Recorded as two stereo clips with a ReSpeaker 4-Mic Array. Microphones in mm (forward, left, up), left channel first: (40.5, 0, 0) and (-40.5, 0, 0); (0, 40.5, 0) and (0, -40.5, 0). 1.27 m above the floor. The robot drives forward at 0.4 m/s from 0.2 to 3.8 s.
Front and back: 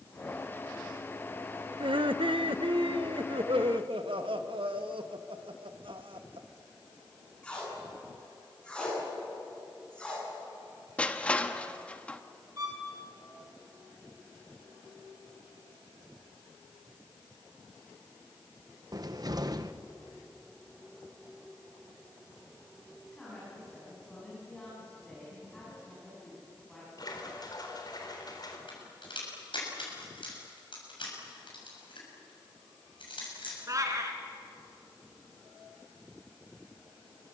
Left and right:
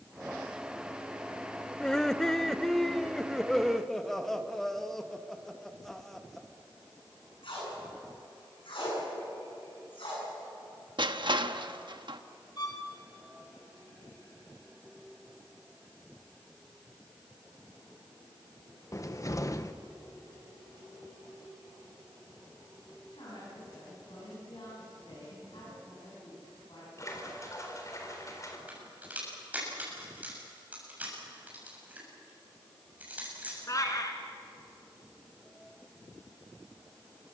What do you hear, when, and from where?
1.8 s laughter: 175° left, 0.7 m
7.4 s tape being pulled: 80° left, 10 m
11.0 s crushing: 75° right, 1.1 m
12.6 s a violin: 135° left, 3.5 m
18.9 s a cupboard door: 140° left, 0.9 m
23.1 s a woman speaking: 80° left, 9.5 m
27.0 s a splash: 40° left, 4 m
28.7 s a crack: 15° right, 7.5 m
33.7 s a cat meowing: 135° left, 2.5 m